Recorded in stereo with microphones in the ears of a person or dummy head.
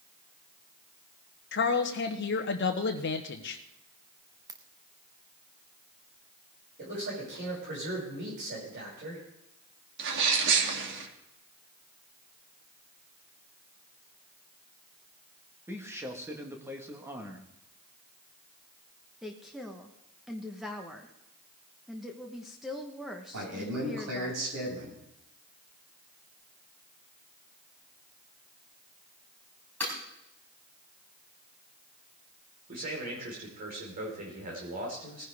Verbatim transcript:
Charles had here a double advantage. It looks like a can of preserved meat, said the doctor. Beef shall sit in the place of honor. They kill and devour, and it will be still worse. By Edmund Clarence Stedman. We say of an interested person both that he has lost his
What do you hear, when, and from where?
1.5 s a man speaking: 50° left (ahead or behind), 1.1 m
4.5 s a ringtone: 25° right (ahead or behind), 0.9 m
6.8 s a man speaking: 65° right (ahead or behind), 6 m
10.0 s a sneeze: 65° right (ahead or behind), 3 m
15.7 s a man speaking: 20° right (ahead or behind), 1.5 m
19.2 s a woman speaking: 5° right (ahead or behind), 1.1 m
23.3 s a man speaking: 85° right, 6.5 m
29.8 s breaking glass: 5° left (ahead or behind), 4 m
32.7 s a man speaking: 50° right (ahead or behind), 4.5 m